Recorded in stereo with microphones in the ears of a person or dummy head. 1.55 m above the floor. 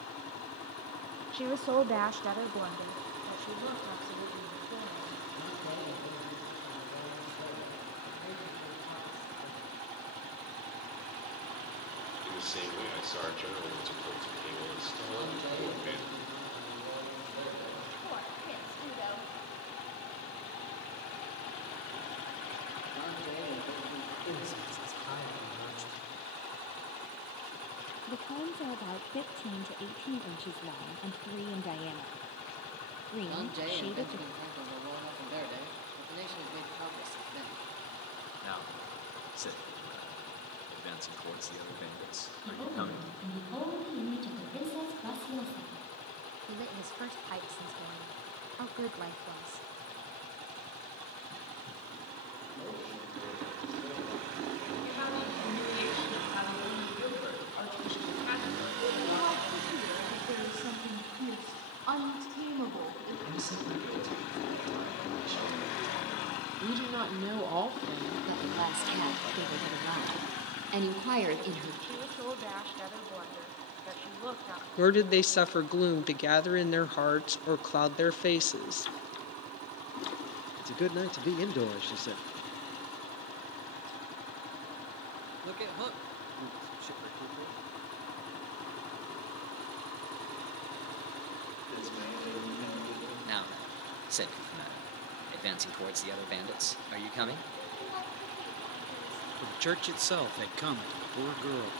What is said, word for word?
She was so dashed at her blunder that she looked absolutely deformed. In the same way, I saw our general went to court to cable and still okay. Poor kids, do though. The cones are about fifteen to eighteen inches long and three in diameter. Green, shaded to... Now, sit. Advancing towards the other bandits. Are you coming? In the old image of the Princess Graciosa. He lit his first pipe since morning. How good life was. You do not know all things that the last cat figured had arrived, and inquired in her. She was so dashed at her blunder that she looked up. Nor did they suffer gloom to gather in their hearts or cloud their faces. It's a good night to be indoors, she said. Look at Hook. Now, said Kufunata, advancing towards the other bandits. Are you coming? The church itself had come to the poor girl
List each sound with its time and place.
1.3 s a woman speaking: centre (ahead or behind), 0.6 m; by 5.2 s 65° right (ahead or behind), 3 m
5.3 s a man speaking: 80° left, 6 m
12.2 s a man speaking: centre (ahead or behind), 4.5 m
15.1 s a man speaking: 65° right (ahead or behind), 8 m
18.0 s a woman speaking: 40° left (ahead or behind), 3 m
22.9 s a man speaking: 50° left (ahead or behind), 5 m
24.2 s a man speaking: 65° left (ahead or behind), 4.5 m
28.1 s a woman speaking: 35° left (ahead or behind), 0.7 m
33.3 s a man speaking: 50° right (ahead or behind), 2.5 m
38.4 s a man speaking: 70° left (ahead or behind), 2 m
42.5 s a woman speaking: 5° left (ahead or behind), 9 m
46.5 s a woman speaking: 65° right (ahead or behind), 0.6 m
52.5 s a man speaking: centre (ahead or behind), 8 m
54.8 s a woman speaking: 75° left (ahead or behind), 8.5 m
58.8 s a woman speaking: 70° right (ahead or behind), 2 m
63.2 s a man speaking: 60° right (ahead or behind), 7.5 m
66.6 s a woman speaking: 20° right (ahead or behind), 1.3 m
68.3 s a woman speaking: 50° right (ahead or behind), 1.6 m
71.8 s a woman speaking: 10° right (ahead or behind), 2 m
74.8 s a woman speaking: 45° left (ahead or behind), 0.5 m
80.6 s a man speaking: 50° left (ahead or behind), 0.6 m
85.4 s a man speaking: 60° right (ahead or behind), 0.8 m
91.7 s a man speaking: 55° left (ahead or behind), 5.5 m
93.3 s a man speaking: 55° right (ahead or behind), 1.1 m
97.5 s a woman speaking: 50° left (ahead or behind), 4.5 m
99.4 s a man speaking: 60° right (ahead or behind), 0.5 m